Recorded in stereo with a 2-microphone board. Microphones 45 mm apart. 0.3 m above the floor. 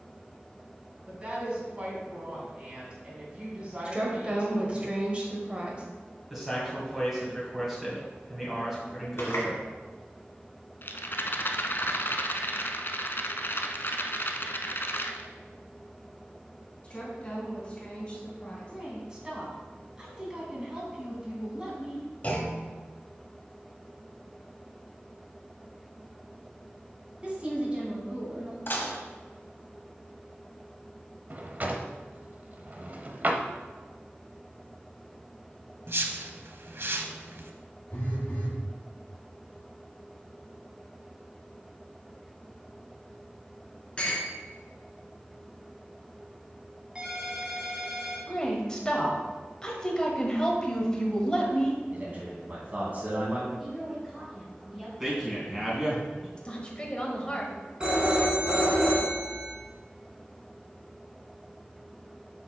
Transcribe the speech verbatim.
But that is quite wrong, Aunt, and if you desire Struck me dumb with to... strange surprise. The sacks were placed as requested, and the arts put in good order. Struck dumb with strange surprise. Great, stop. I think I can help you if you will let me. This seems a general rule. Great, stop. I think I can help you if you will let me. It entered into my thoughts that I might... Even we caught him. Yep. They can't have you. Stop stricken on the harp.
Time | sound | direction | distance
1.1 | a woman speaking | 30° right (ahead or behind) | 2.5 m
3.9 | a woman speaking | 25° right (ahead or behind) | 1.4 m
6.3 | a man speaking | 5° right (ahead or behind) | 2 m
9.2 | a running tap | 70° left (ahead or behind) | 1.7 m
10.8 | a rattle | 55° left (ahead or behind) | 0.6 m
16.8 | a woman speaking | 20° left (ahead or behind) | 3 m
18.7 | a woman speaking | 15° right (ahead or behind) | 1.9 m
22.2 | a clunk | 35° left (ahead or behind) | 1.3 m
27.2 | a woman speaking | 30° right (ahead or behind) | 2.5 m
28.7 | dishes clattering | 55° left (ahead or behind) | 1.1 m
31.3 | a drawer | 40° right (ahead or behind) | 0.7 m
35.9 | a whoosh | 60° right (ahead or behind) | 0.7 m
37.9 | a phone buzzing | 35° left (ahead or behind) | 3.5 m
44.0 | a clink | 25° left (ahead or behind) | 2.5 m
47.0 | a ringtone | 20° right (ahead or behind) | 1.9 m
48.3 | a woman speaking | 15° left (ahead or behind) | 1.3 m
51.9 | a man speaking | 35° right (ahead or behind) | 3 m
53.5 | a woman speaking | centre (ahead or behind) | 2.5 m
55.0 | a man speaking | 10° right (ahead or behind) | 3 m
56.4 | a woman speaking | 25° left (ahead or behind) | 1.2 m
57.8 | a phone ringing | 25° right (ahead or behind) | 2 m